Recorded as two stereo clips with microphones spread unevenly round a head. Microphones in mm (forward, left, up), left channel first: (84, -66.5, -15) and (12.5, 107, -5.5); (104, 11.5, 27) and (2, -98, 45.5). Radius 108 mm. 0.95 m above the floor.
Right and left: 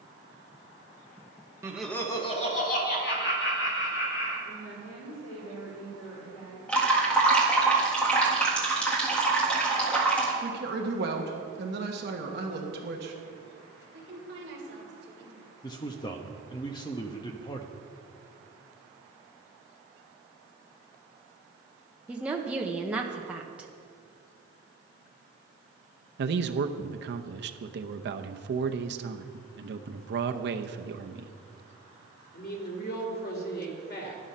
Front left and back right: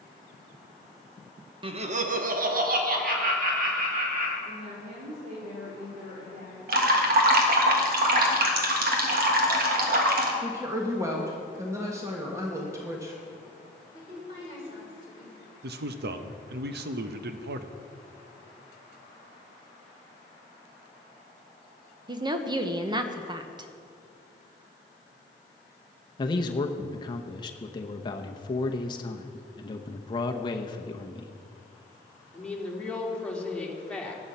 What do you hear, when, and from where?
1.6 s laughter: 175° right, 1.0 m; by 4.3 s 105° right, 3.5 m
4.5 s a woman speaking: 105° right, 2.5 m
6.7 s dripping: 150° right, 1.7 m
10.4 s a woman speaking: 150° left, 1.5 m
13.9 s a woman speaking: 160° left, 3 m
15.6 s a man speaking: 140° right, 0.7 m
22.1 s a woman speaking: 165° right, 0.9 m
26.2 s a man speaking: 100° left, 0.8 m
32.3 s a woman speaking: 35° right, 3 m